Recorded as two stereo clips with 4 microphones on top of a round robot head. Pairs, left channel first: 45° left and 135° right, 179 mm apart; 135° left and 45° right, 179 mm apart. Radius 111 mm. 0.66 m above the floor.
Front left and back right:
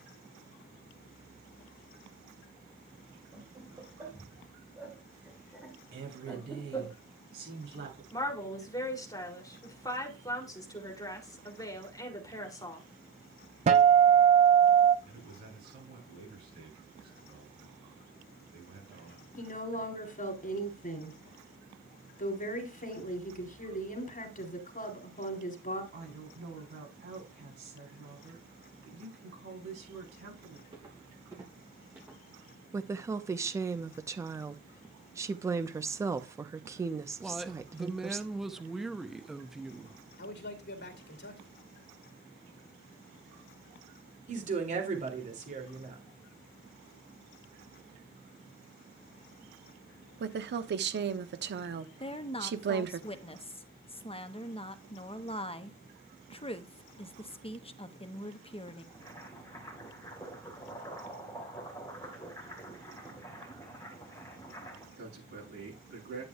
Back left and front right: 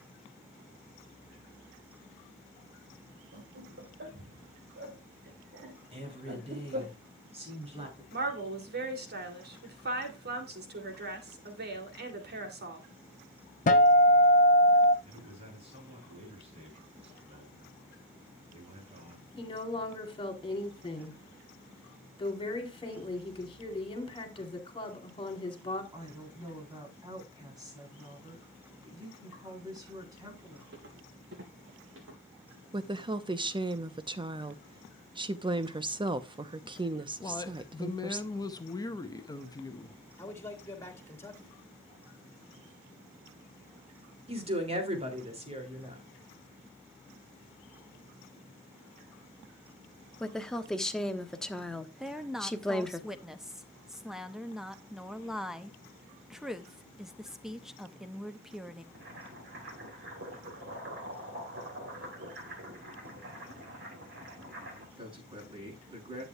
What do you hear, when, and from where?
3.3 s laughter: 65° right, 4.5 m; by 6.9 s 15° right, 1.5 m
5.9 s a woman speaking: 100° right, 7 m
8.1 s a woman speaking: 25° right, 2.5 m
13.7 s a guitar: 175° left, 0.6 m
15.1 s a man speaking: 100° right, 7 m
19.4 s a woman speaking: 80° left, 2.5 m
25.9 s a woman speaking: 110° right, 6.5 m
30.7 s footsteps: 70° right, 3.5 m; by 32.2 s 55° right, 3.5 m
32.7 s a woman speaking: 80° right, 0.7 m
37.2 s a woman speaking: 135° left, 0.9 m
40.2 s a man speaking: 60° left, 2.5 m
44.3 s a woman speaking: 95° right, 2 m
50.2 s a woman speaking: 135° right, 1.1 m
52.0 s a woman speaking: 45° left, 0.8 m
58.9 s boiling: 30° right, 3 m
65.0 s a man speaking: 105° right, 9 m